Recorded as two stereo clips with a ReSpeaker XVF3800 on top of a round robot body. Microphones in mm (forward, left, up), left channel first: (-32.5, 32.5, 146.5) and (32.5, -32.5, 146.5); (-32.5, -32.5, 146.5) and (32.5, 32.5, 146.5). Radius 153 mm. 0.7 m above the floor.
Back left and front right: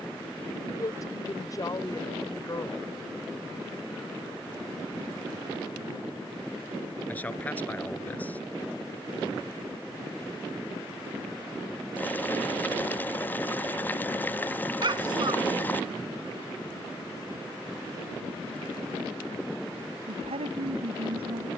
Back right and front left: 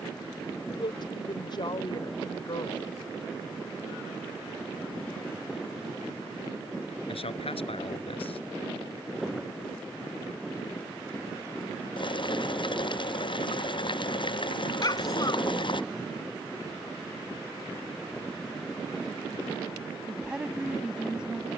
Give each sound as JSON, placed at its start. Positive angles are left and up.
{"t": 0.7, "sound": "a woman speaking", "azimuth_deg": -175}
{"t": 7.1, "sound": "a man speaking", "azimuth_deg": -150}
{"t": 12.0, "sound": "boiling", "azimuth_deg": -155}
{"t": 14.8, "sound": "a child speaking", "azimuth_deg": -85}
{"t": 20.1, "sound": "a woman speaking", "azimuth_deg": -35}